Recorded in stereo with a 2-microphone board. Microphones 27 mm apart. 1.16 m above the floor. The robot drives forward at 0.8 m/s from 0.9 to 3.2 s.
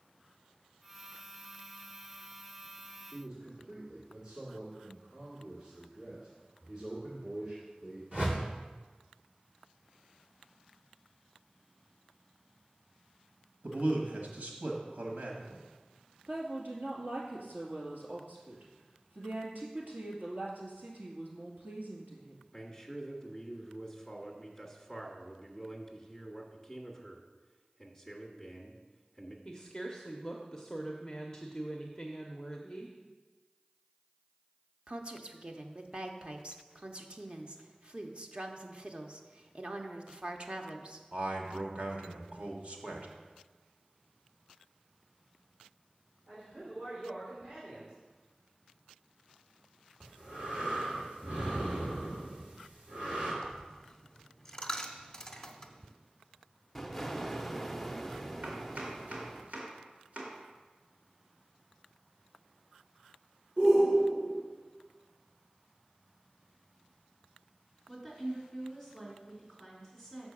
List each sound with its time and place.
3.1 s a man speaking: 30° right (ahead or behind), 1.7 m
8.1 s a whoosh: 30° right (ahead or behind), 1.9 m
13.6 s a man speaking: 80° right, 1.2 m
16.3 s a woman speaking: 80° right, 2 m
22.5 s a man speaking: 15° left (ahead or behind), 1.8 m
29.4 s a woman speaking: 20° left (ahead or behind), 0.6 m
34.9 s a woman speaking: 40° right (ahead or behind), 0.7 m
41.1 s a man speaking: 45° right (ahead or behind), 1.1 m
46.3 s a man speaking: 25° right (ahead or behind), 3 m
50.0 s breathing: 35° right (ahead or behind), 2 m
53.4 s a dropped coin: 25° left (ahead or behind), 0.8 m
56.8 s an explosion: centre (ahead or behind), 0.6 m
58.4 s chopping: 50° right (ahead or behind), 1.7 m
63.6 s a shout: 25° right (ahead or behind), 2.5 m
67.9 s a woman speaking: 5° left (ahead or behind), 3.5 m